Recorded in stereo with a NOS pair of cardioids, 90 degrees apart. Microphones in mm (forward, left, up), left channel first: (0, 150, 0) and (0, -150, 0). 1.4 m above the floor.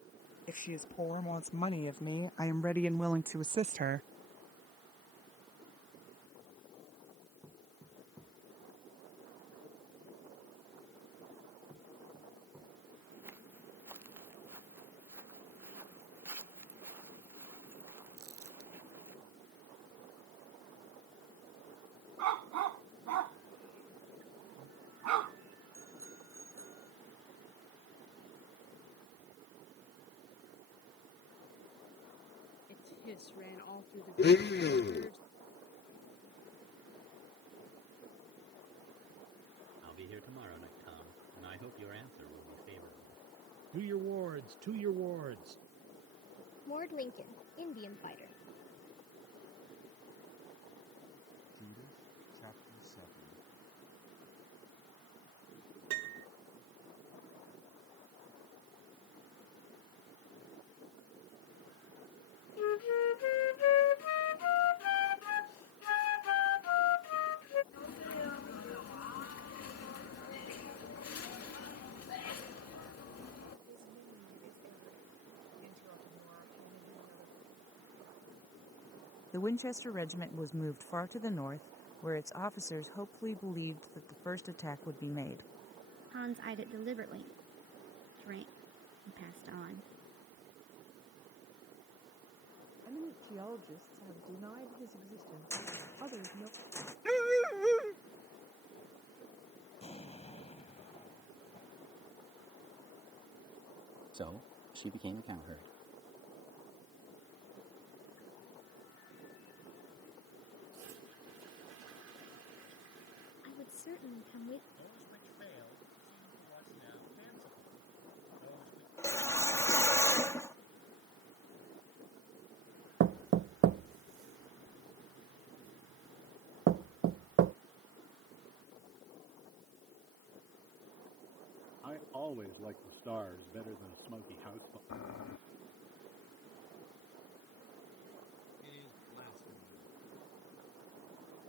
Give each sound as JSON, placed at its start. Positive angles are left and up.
{"t": 0.5, "sound": "a woman speaking", "azimuth_deg": 25}
{"t": 7.4, "sound": "knocking", "azimuth_deg": -5}
{"t": 13.1, "sound": "footsteps", "azimuth_deg": -10}
{"t": 18.2, "sound": "crumpling", "azimuth_deg": -50}
{"t": 22.2, "sound": "a dog barking", "azimuth_deg": -70}
{"t": 25.7, "sound": "a bicycle bell", "azimuth_deg": -10}
{"t": 32.7, "sound": "a woman speaking", "azimuth_deg": 35}
{"t": 34.2, "sound": "a blender", "azimuth_deg": 35}
{"t": 39.8, "sound": "a man speaking", "azimuth_deg": -50}
{"t": 43.7, "sound": "a man speaking", "azimuth_deg": -55}
{"t": 46.7, "sound": "a woman speaking", "azimuth_deg": 25}
{"t": 51.5, "sound": "a man speaking", "azimuth_deg": 10}
{"t": 55.9, "sound": "a piano", "azimuth_deg": -65}
{"t": 62.6, "sound": "a flute", "azimuth_deg": 55}
{"t": 67.7, "sound": "a sneeze", "azimuth_deg": 55}
{"t": 73.7, "sound": "a woman speaking", "azimuth_deg": -70}
{"t": 79.3, "sound": "a woman speaking", "azimuth_deg": 10}
{"t": 86.1, "sound": "a woman speaking", "azimuth_deg": -40}
{"t": 92.8, "sound": "a woman speaking", "azimuth_deg": -10}
{"t": 95.5, "sound": "a cupboard door", "azimuth_deg": 10}
{"t": 97.0, "sound": "a dog barking", "azimuth_deg": 0}
{"t": 99.8, "sound": "an explosion", "azimuth_deg": 20}
{"t": 104.1, "sound": "a man speaking", "azimuth_deg": -15}
{"t": 110.7, "sound": "a toilet flushing", "azimuth_deg": -55}
{"t": 113.4, "sound": "a woman speaking", "azimuth_deg": 45}
{"t": 114.8, "sound": "a man speaking", "azimuth_deg": 45}
{"t": 119.0, "sound": "a whoosh", "azimuth_deg": 10}
{"t": 123.0, "sound": "knocking", "azimuth_deg": -45}
{"t": 131.8, "sound": "a man speaking", "azimuth_deg": -5}
{"t": 134.9, "sound": "boiling", "azimuth_deg": 60}
{"t": 138.6, "sound": "a man speaking", "azimuth_deg": 35}